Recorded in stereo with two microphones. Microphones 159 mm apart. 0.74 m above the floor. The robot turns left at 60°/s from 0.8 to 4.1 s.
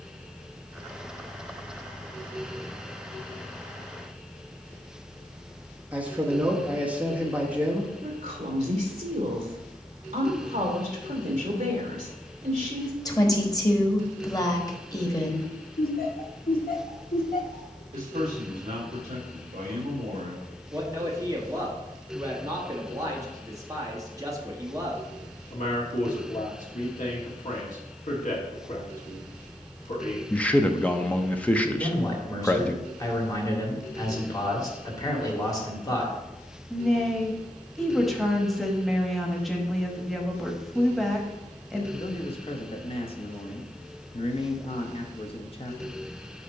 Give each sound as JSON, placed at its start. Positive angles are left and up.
{"t": 5.9, "sound": "a man speaking", "side_deg": -10, "distance_m": 1.1}
{"t": 8.0, "sound": "a woman speaking", "side_deg": -50, "distance_m": 2.5}
{"t": 13.1, "sound": "a woman speaking", "side_deg": 25, "distance_m": 1.2}
{"t": 15.8, "sound": "laughter", "side_deg": 75, "distance_m": 1.2}
{"t": 17.9, "sound": "a man speaking", "side_deg": -45, "distance_m": 2.0}
{"t": 20.7, "sound": "a man speaking", "side_deg": -25, "distance_m": 1.4}
{"t": 25.5, "sound": "a man speaking", "side_deg": 55, "distance_m": 1.9}
{"t": 30.3, "sound": "a man speaking", "side_deg": 10, "distance_m": 0.6}
{"t": 31.8, "sound": "a man speaking", "side_deg": 20, "distance_m": 1.7}
{"t": 36.7, "sound": "a woman speaking", "side_deg": 0, "distance_m": 1.0}
{"t": 41.9, "sound": "a man speaking", "side_deg": 40, "distance_m": 0.9}